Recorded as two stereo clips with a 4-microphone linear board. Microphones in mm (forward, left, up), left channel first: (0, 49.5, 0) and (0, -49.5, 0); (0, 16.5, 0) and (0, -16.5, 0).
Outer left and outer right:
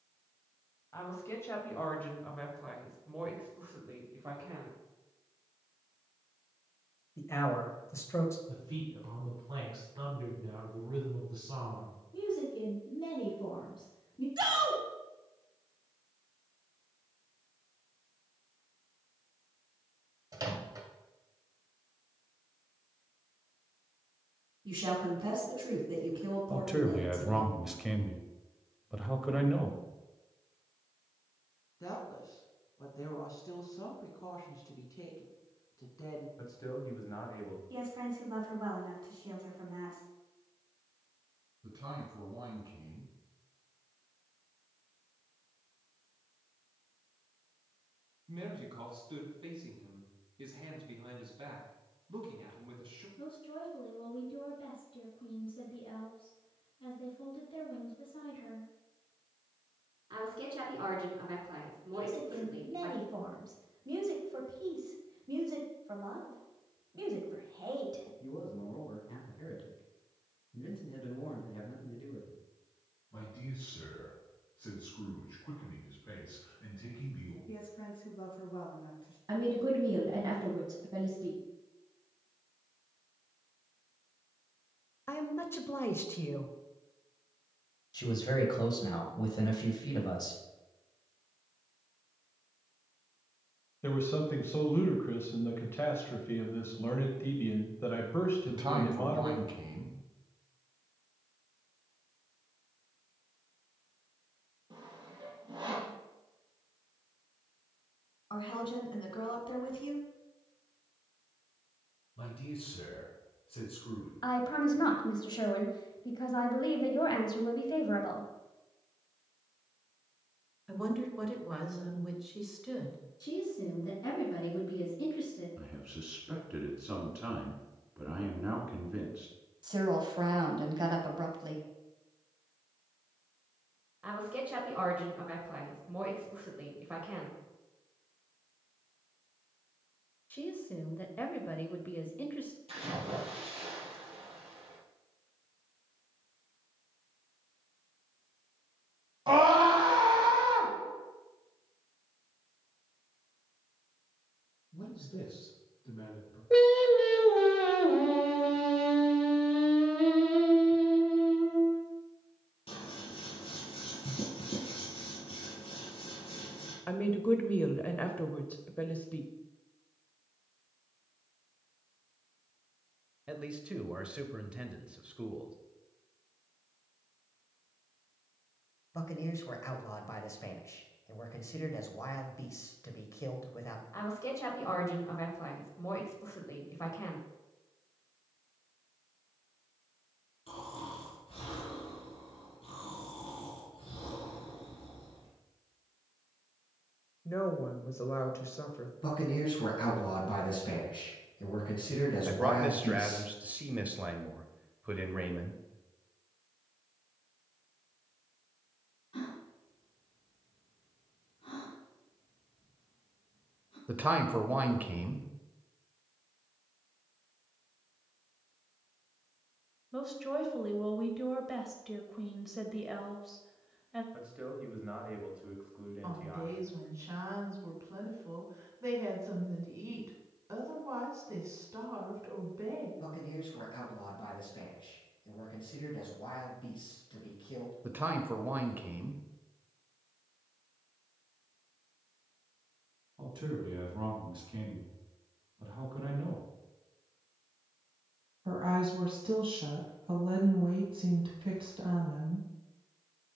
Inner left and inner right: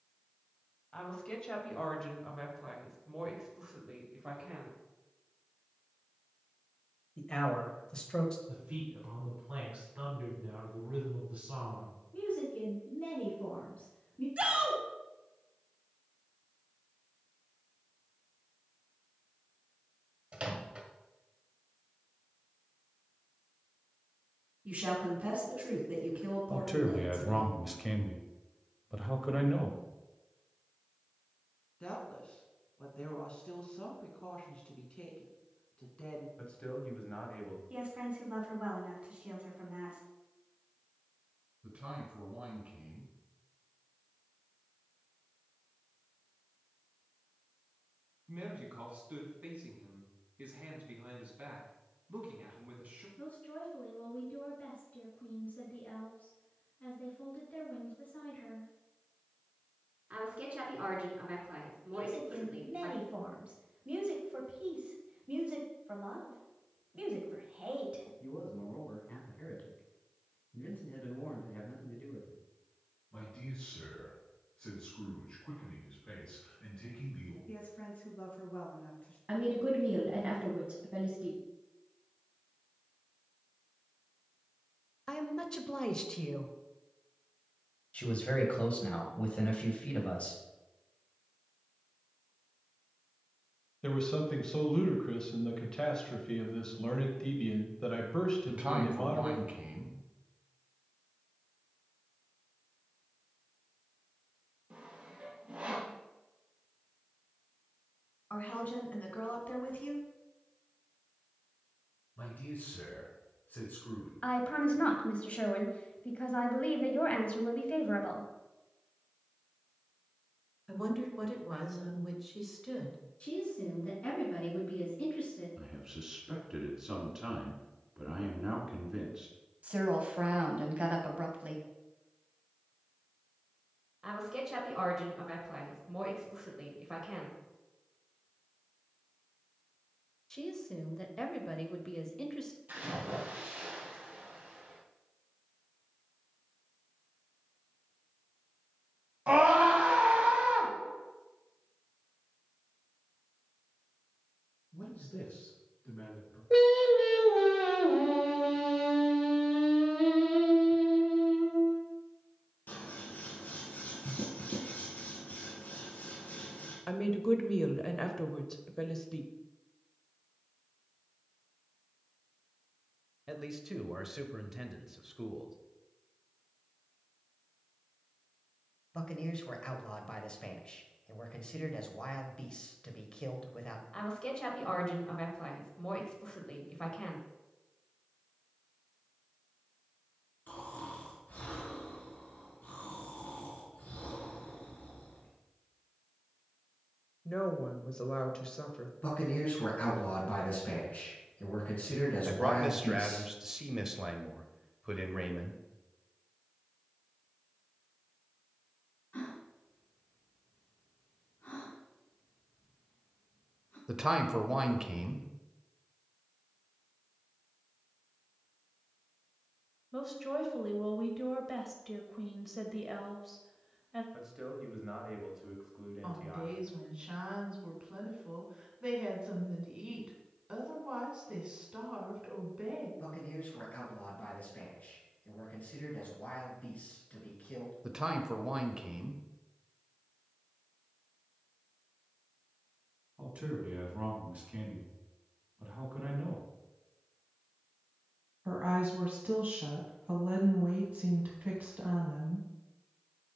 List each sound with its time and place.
0.9 s a woman speaking: 30° left (ahead or behind), 2 m; by 4.8 s 40° right (ahead or behind), 1.8 m
7.2 s a man speaking: 30° left (ahead or behind), 1.3 m
8.5 s a man speaking: 45° right (ahead or behind), 3 m
12.1 s a woman speaking: 50° left (ahead or behind), 3 m
14.4 s a shout: 45° right (ahead or behind), 1.8 m
20.3 s a microwave: 40° right (ahead or behind), 1.5 m
24.6 s a woman speaking: 55° right (ahead or behind), 3.5 m
26.5 s a man speaking: 5° right (ahead or behind), 1.3 m
31.8 s a woman speaking: 35° left (ahead or behind), 2.5 m
36.4 s a man speaking: 40° left (ahead or behind), 1.8 m
37.7 s a woman speaking: 45° right (ahead or behind), 3 m
41.6 s a man speaking: 50° right (ahead or behind), 3.5 m
48.3 s a man speaking: 60° right (ahead or behind), 3 m
53.2 s a woman speaking: 60° left (ahead or behind), 3.5 m
60.1 s a woman speaking: 55° right (ahead or behind), 3 m
61.9 s a woman speaking: 40° right (ahead or behind), 1.9 m
68.2 s a man speaking: 65° left (ahead or behind), 3 m
73.1 s a man speaking: 45° left (ahead or behind), 3.5 m
77.5 s a woman speaking: 55° left (ahead or behind), 4 m
79.3 s a woman speaking: 45° right (ahead or behind), 2 m
85.1 s a woman speaking: 25° left (ahead or behind), 0.9 m
87.9 s a man speaking: 45° left (ahead or behind), 1.9 m
93.8 s a man speaking: 25° left (ahead or behind), 1.2 m
98.5 s a man speaking: 50° right (ahead or behind), 1.5 m
104.7 s sawing: 50° right (ahead or behind), 1.9 m
108.3 s a woman speaking: 60° left (ahead or behind), 2.5 m
112.2 s a man speaking: 75° left (ahead or behind), 3 m
114.2 s a woman speaking: 45° left (ahead or behind), 1.4 m
120.7 s a woman speaking: 5° right (ahead or behind), 1.5 m
123.2 s a woman speaking: 40° left (ahead or behind), 4 m
125.6 s a man speaking: 25° right (ahead or behind), 1.8 m
129.6 s a woman speaking: 50° right (ahead or behind), 1.7 m
134.0 s a woman speaking: 15° right (ahead or behind), 1.5 m
140.3 s a woman speaking: 15° left (ahead or behind), 1.1 m
142.7 s a splash: 85° right, 2.5 m
149.3 s a scream: 55° right (ahead or behind), 2 m
154.7 s a man speaking: 55° left (ahead or behind), 4.5 m
156.5 s singing: 5° left (ahead or behind), 1.5 m
162.7 s scissors: 70° left (ahead or behind), 1.7 m
166.9 s a woman speaking: 15° left (ahead or behind), 0.9 m
173.3 s a man speaking: 10° right (ahead or behind), 0.9 m
178.9 s a man speaking: 30° left (ahead or behind), 1.2 m
183.9 s a woman speaking: 30° left (ahead or behind), 1.5 m
190.5 s snoring: 75° left (ahead or behind), 3.5 m
197.2 s a woman speaking: 25° left (ahead or behind), 0.9 m
199.0 s a man speaking: 50° left (ahead or behind), 3.5 m
202.2 s a man speaking: 15° right (ahead or behind), 1.0 m
209.1 s a gasp: 70° left (ahead or behind), 3 m
213.9 s a man speaking: 20° right (ahead or behind), 0.9 m
219.9 s a woman speaking: centre (ahead or behind), 1.4 m
224.1 s a man speaking: 10° right (ahead or behind), 1.8 m
226.0 s a woman speaking: 30° right (ahead or behind), 2.5 m
233.0 s a man speaking: 50° left (ahead or behind), 4 m
237.8 s a man speaking: 20° right (ahead or behind), 0.8 m
243.2 s a man speaking: 55° right (ahead or behind), 3 m
248.4 s a woman speaking: 60° right (ahead or behind), 3 m